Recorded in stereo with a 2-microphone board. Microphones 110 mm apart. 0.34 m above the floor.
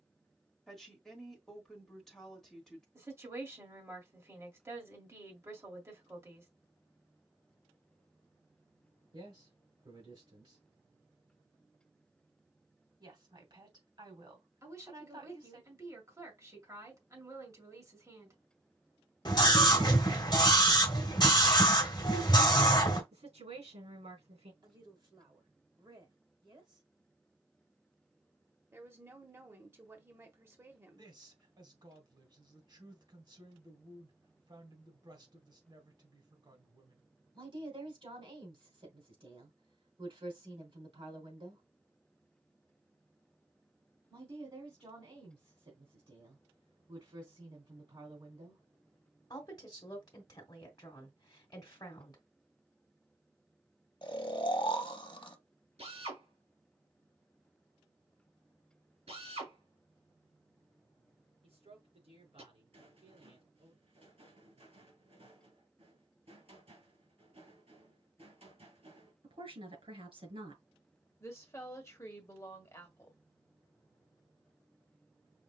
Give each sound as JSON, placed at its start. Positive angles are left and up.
{"t": 0.7, "sound": "a woman speaking", "side_deg": 5, "distance_m": 1.3}
{"t": 3.0, "sound": "a woman speaking", "side_deg": -25, "distance_m": 1.4}
{"t": 9.1, "sound": "a man speaking", "side_deg": -55, "distance_m": 2.5}
{"t": 13.0, "sound": "a woman speaking", "side_deg": -45, "distance_m": 2.5}
{"t": 14.6, "sound": "a woman speaking", "side_deg": -30, "distance_m": 2.0}
{"t": 19.2, "sound": "a scream", "side_deg": 40, "distance_m": 1.2}
{"t": 23.1, "sound": "a woman speaking", "side_deg": -70, "distance_m": 3.5}
{"t": 24.6, "sound": "a woman speaking", "side_deg": -40, "distance_m": 1.3}
{"t": 28.7, "sound": "a woman speaking", "side_deg": -25, "distance_m": 1.0}
{"t": 31.0, "sound": "a man speaking", "side_deg": -45, "distance_m": 1.5}
{"t": 37.4, "sound": "a woman speaking", "side_deg": -50, "distance_m": 2.5}
{"t": 44.1, "sound": "a woman speaking", "side_deg": -55, "distance_m": 1.9}
{"t": 49.3, "sound": "a woman speaking", "side_deg": 35, "distance_m": 1.2}
{"t": 54.0, "sound": "snoring", "side_deg": 45, "distance_m": 0.7}
{"t": 55.8, "sound": "a drill", "side_deg": -70, "distance_m": 3.5}
{"t": 61.4, "sound": "a man speaking", "side_deg": -70, "distance_m": 4.0}
{"t": 62.7, "sound": "a rattle", "side_deg": -65, "distance_m": 2.5}
{"t": 69.2, "sound": "a woman speaking", "side_deg": -60, "distance_m": 1.8}
{"t": 71.2, "sound": "a woman speaking", "side_deg": 25, "distance_m": 1.0}